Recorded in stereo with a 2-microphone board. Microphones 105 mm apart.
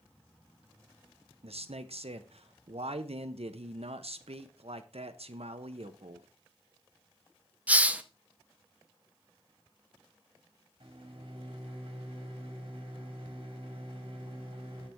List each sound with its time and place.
1.4 s a man speaking: 75° right (ahead or behind), 0.8 m
7.7 s a hiss: 15° right (ahead or behind), 0.6 m
10.8 s a microwave: 65° right (ahead or behind), 2.0 m